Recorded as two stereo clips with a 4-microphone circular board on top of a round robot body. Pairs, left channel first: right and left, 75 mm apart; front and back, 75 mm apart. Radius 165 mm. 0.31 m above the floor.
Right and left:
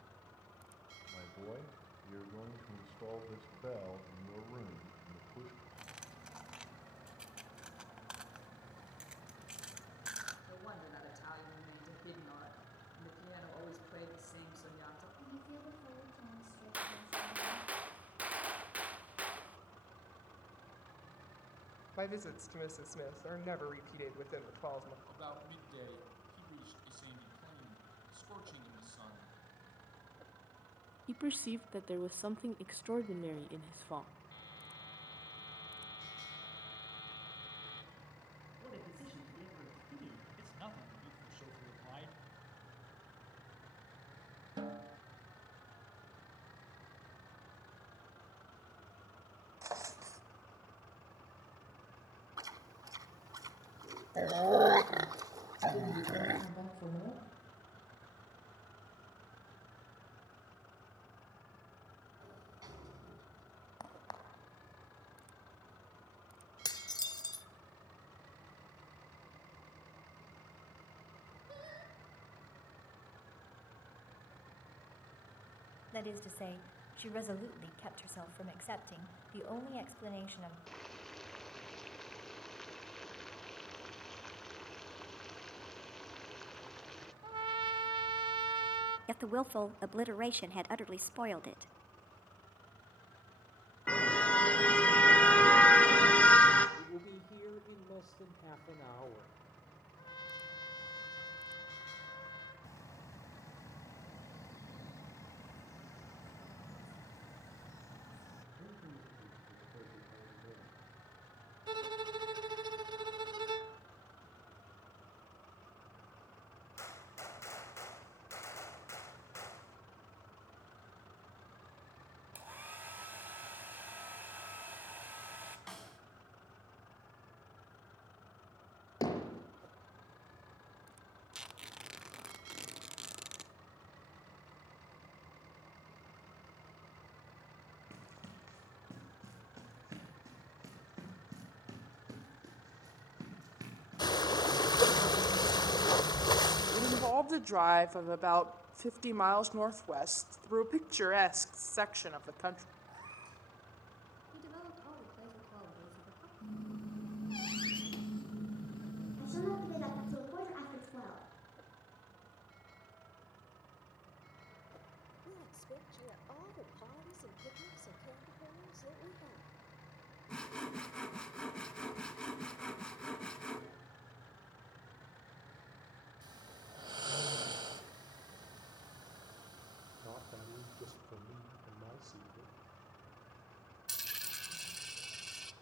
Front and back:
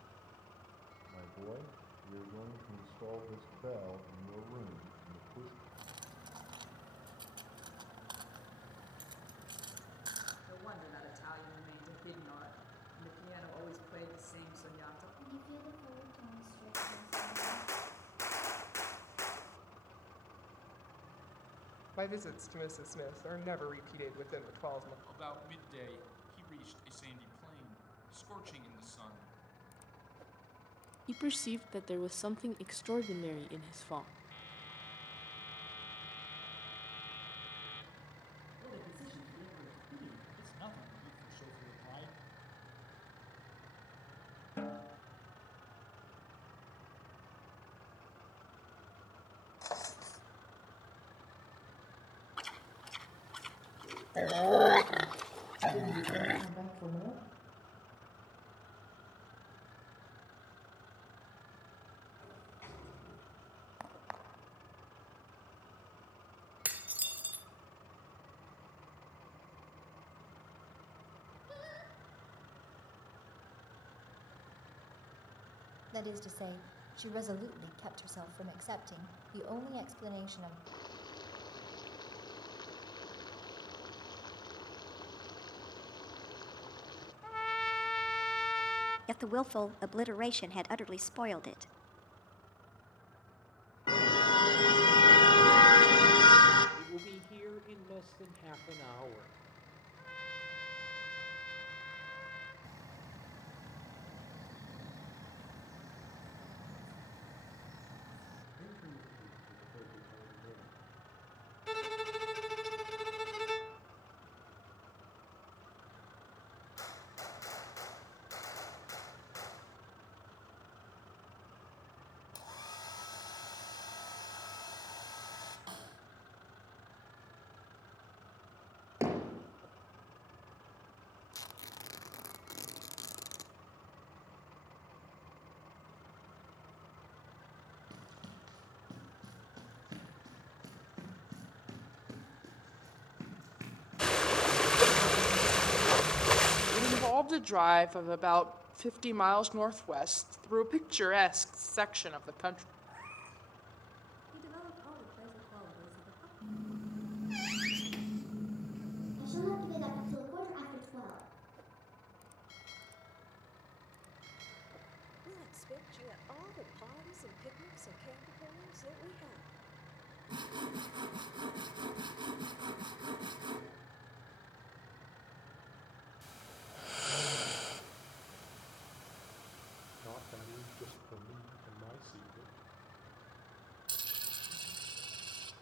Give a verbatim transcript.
My boy, you're going to install this bell in your room in the push. No wonder that Italian remained a hidden art, and the piano always played the same sonata. And you feel the third tone straight against the My visits to Missus Smith are never repeated within the twelve months. About midday, he reached a sandy plain, scorching in the sun. He perceived that there was something extraordinary in his fall. What a decision to be able to do. It's nothing, Mister Chauffeur replied. That is to say, she resolutely kept herself from accepting the only explanation of Yet the willful obliteration had utterly spoiled it. It will be here in less than half an hour. A drive of about fifty miles northwest through a picturesque section of the country. He developed all the pleasure qualities of the couple. I shall not give it up until a quarter after twelve. We expect you at all the parties and picnics and candy parties that we have. Not that is just for me and my secret.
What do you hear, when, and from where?
1.1 s a man speaking: 175° right, 2 m
5.7 s cutlery clinking: 170° left, 1.8 m
10.5 s a woman speaking: 50° right, 6.5 m
15.2 s a woman speaking: 35° right, 9 m
16.7 s a gunshot: 30° left, 0.8 m
22.0 s a woman speaking: 45° right, 2 m
25.1 s a man speaking: 85° left, 4.5 m
31.1 s a woman speaking: 75° left, 0.9 m
34.3 s a buzzer: 60° right, 2.5 m
38.6 s a man speaking: 170° left, 5.5 m
40.4 s a man speaking: 15° left, 4 m
44.6 s a snare drum: 60° left, 0.6 m
49.6 s a drawer: 45° left, 1.5 m
52.4 s chewing: 80° left, 1.3 m
55.7 s a woman speaking: 80° right, 9.5 m
62.2 s a sliding door: 60° left, 5.5 m
63.8 s a crack: 105° right, 4.5 m
66.7 s dishes clattering: 115° right, 1.5 m
71.5 s singing: 90° left, 4 m
75.9 s a woman speaking: 155° right, 2 m
80.7 s boiling: 5° right, 1.1 m
87.2 s a trumpet: 80° left, 0.7 m
89.1 s a woman speaking: 60° left, 0.9 m
93.9 s a car horn: 15° right, 3 m
96.8 s a man speaking: 80° right, 1.8 m
100.0 s a trumpet: 80° right, 3 m
102.6 s a bird: 135° right, 1.8 m
108.5 s a man speaking: 60° left, 6.5 m
111.7 s a violin: 90° left, 0.6 m
116.8 s a gunshot: 40° right, 3 m
122.3 s a hair dryer: 25° left, 4 m
125.7 s a snare drum: 175° right, 4 m
129.0 s hammering: 125° right, 5.5 m
131.3 s tearing paper: 10° left, 1.6 m
137.9 s running footsteps: 145° left, 6 m; by 144.8 s 130° left, 9 m
144.0 s breathing: 80° right, 1.3 m
146.7 s a woman speaking: 105° left, 1.1 m
152.9 s a cat meowing: 115° left, 3.5 m
154.3 s a woman speaking: 125° left, 5 m
156.4 s a squeak: 95° right, 1.4 m
159.2 s a woman speaking: 155° right, 6.5 m
165.2 s a woman speaking: 95° right, 1.8 m
170.3 s sawing: 170° right, 2.5 m
176.2 s snoring: 90° left, 3.5 m
180.0 s a man speaking: 70° left, 2.5 m
183.9 s a dropped coin: 175° left, 1.4 m